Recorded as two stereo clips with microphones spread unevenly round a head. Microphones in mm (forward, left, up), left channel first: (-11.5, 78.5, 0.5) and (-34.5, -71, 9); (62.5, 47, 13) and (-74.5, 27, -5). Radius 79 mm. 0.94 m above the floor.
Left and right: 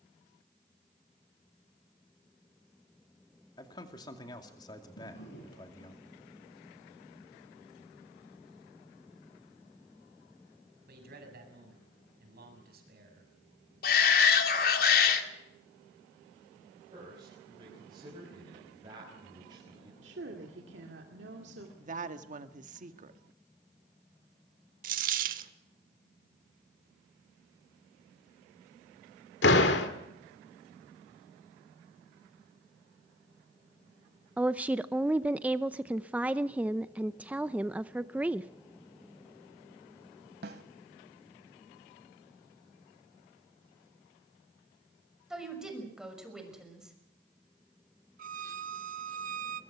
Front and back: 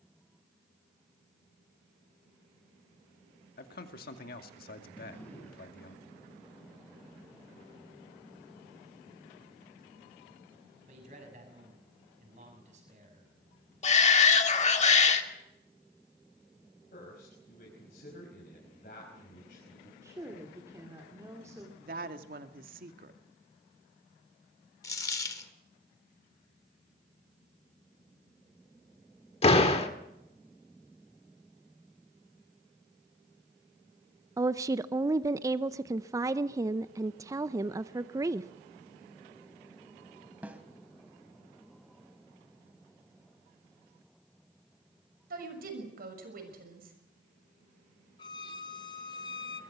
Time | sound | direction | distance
3.6 | a man speaking | 15° left | 2.5 m
5.0 | a drawer | 85° left | 8.5 m
10.9 | a man speaking | 120° right | 7 m
13.8 | a shout | 50° left | 2.5 m
16.9 | a man speaking | 35° right | 5 m
20.0 | a woman speaking | 100° right | 2.5 m
21.8 | a woman speaking | 135° right | 1.4 m
24.8 | a dropped coin | 60° right | 1.2 m
29.4 | a door slam | 55° left | 2 m
34.4 | a woman speaking | 175° right | 0.5 m
40.4 | a snare drum | 85° right | 1.5 m
45.3 | a woman speaking | 175° left | 6 m
48.2 | a violin | 55° right | 0.9 m